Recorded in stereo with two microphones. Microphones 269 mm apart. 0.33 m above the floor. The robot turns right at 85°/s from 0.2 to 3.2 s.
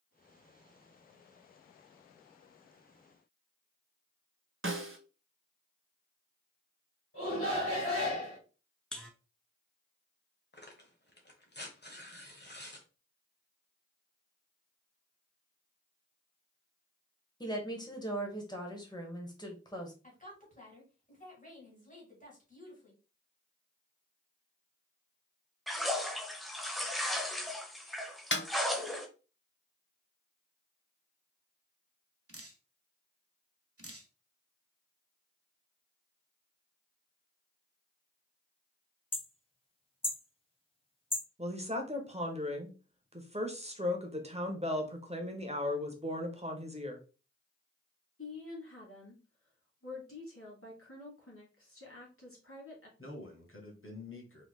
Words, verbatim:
He led me to the door of his daughter's room and stood close. I've got the platter, and that rain has laid the dust beautifully. While he sat there pondering, the first stroke of the town bell proclaiming the hour was borne upon his ear. He and Haddon were detailed by Colonel Quinnox to act as private... No one could have been meeker.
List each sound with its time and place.
4.6 s a snare drum: 50° right (ahead or behind), 0.8 m
7.1 s a shout: 55° left (ahead or behind), 3 m
8.9 s a buzzer: centre (ahead or behind), 0.9 m
10.5 s tearing paper: 40° left (ahead or behind), 1.1 m
17.4 s a woman speaking: 15° left (ahead or behind), 1.2 m
20.0 s a woman speaking: 30° left (ahead or behind), 2.5 m
25.7 s a splash: centre (ahead or behind), 0.7 m
28.3 s a snare drum: 45° left (ahead or behind), 0.8 m
32.3 s dripping: 55° right (ahead or behind), 0.9 m
39.1 s hammering: 20° left (ahead or behind), 0.5 m
41.4 s a woman speaking: 25° right (ahead or behind), 0.9 m
48.2 s a woman speaking: 55° left (ahead or behind), 2 m
53.0 s a man speaking: 50° left (ahead or behind), 1.4 m